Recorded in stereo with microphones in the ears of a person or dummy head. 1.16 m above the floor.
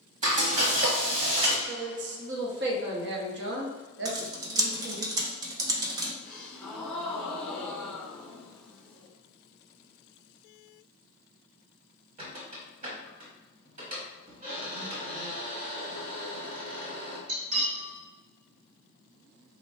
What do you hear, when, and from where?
0.2 s frying: 45° right (ahead or behind), 0.8 m
1.7 s a woman speaking: 60° right (ahead or behind), 0.7 m
4.0 s typing on a keyboard: 20° right (ahead or behind), 0.7 m
6.2 s a gasp: 5° left (ahead or behind), 0.8 m
12.2 s a squeak: 45° right (ahead or behind), 0.9 m
17.3 s cutlery clinking: 70° right (ahead or behind), 1.2 m